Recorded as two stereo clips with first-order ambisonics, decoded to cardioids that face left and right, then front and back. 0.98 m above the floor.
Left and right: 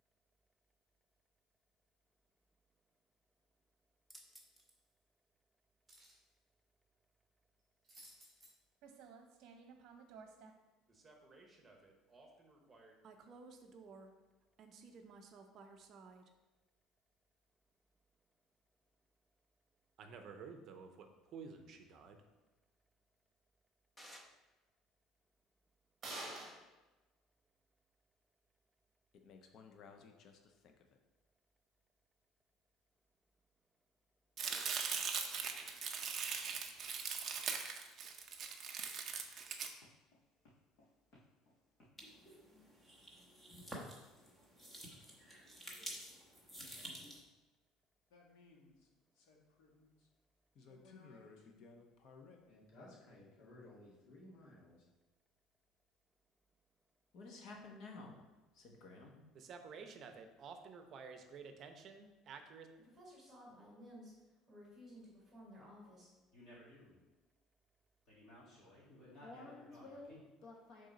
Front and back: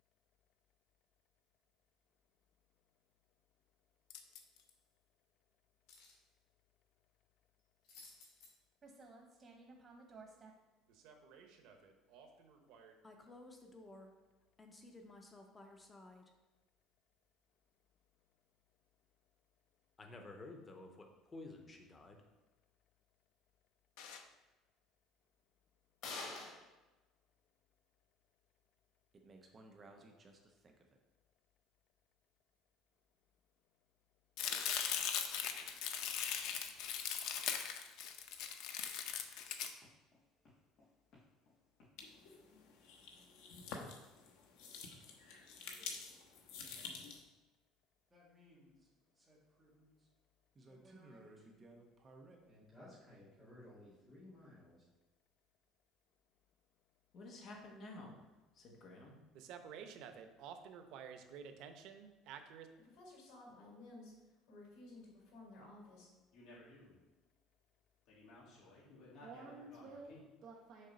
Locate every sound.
4.1 s keys jangling: straight ahead, 0.5 m; by 8.5 s 10° right, 3.5 m
8.8 s a woman speaking: 115° right, 0.7 m
10.9 s a man speaking: 165° right, 1.0 m
13.0 s a woman speaking: 70° right, 0.5 m
20.0 s a man speaking: 70° right, 0.7 m
24.0 s dishes clattering: 5° left, 0.6 m
26.0 s a gunshot: 25° right, 1.5 m
29.1 s a man speaking: 120° left, 0.5 m
34.4 s chopping: 30° right, 0.5 m
39.8 s footsteps: 80° left, 2.5 m; by 41.9 s 30° left, 3 m
42.0 s crushing: straight ahead, 1.0 m
48.1 s a man speaking: 100° left, 1.6 m
50.5 s a man speaking: 120° left, 0.8 m
52.5 s a man speaking: 75° left, 2 m
57.1 s a man speaking: 50° left, 1.3 m
59.4 s a man speaking: 145° right, 0.6 m
62.8 s a woman speaking: straight ahead, 3.5 m
66.3 s a man speaking: 35° left, 2.5 m
69.2 s a woman speaking: 130° left, 1.0 m